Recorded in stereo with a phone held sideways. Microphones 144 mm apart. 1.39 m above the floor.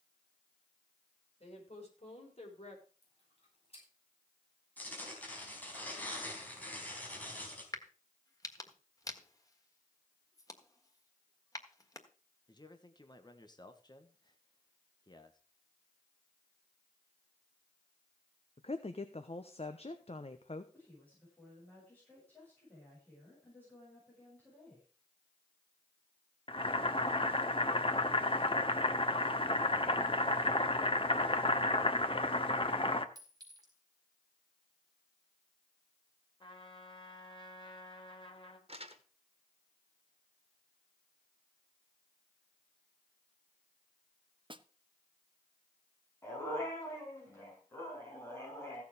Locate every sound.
1.4 s a woman speaking: 45° left (ahead or behind), 6 m; by 2.9 s 50° left (ahead or behind), 4 m
3.0 s chewing: 45° left (ahead or behind), 7.5 m
4.8 s tearing paper: 10° left (ahead or behind), 4.5 m
7.7 s a crack: 25° left (ahead or behind), 1.5 m
12.5 s a man speaking: 30° left (ahead or behind), 1.4 m
18.6 s a woman speaking: 45° left (ahead or behind), 0.9 m
20.7 s a woman speaking: 10° left (ahead or behind), 7.5 m
26.5 s boiling: 40° left (ahead or behind), 1.1 m
33.1 s a clink: 30° right (ahead or behind), 4.5 m
36.4 s a trumpet: 35° left (ahead or behind), 1.9 m
38.7 s crumpling: 45° right (ahead or behind), 1.3 m
44.5 s a snare drum: 40° right (ahead or behind), 0.7 m
46.2 s a dog barking: 20° left (ahead or behind), 6 m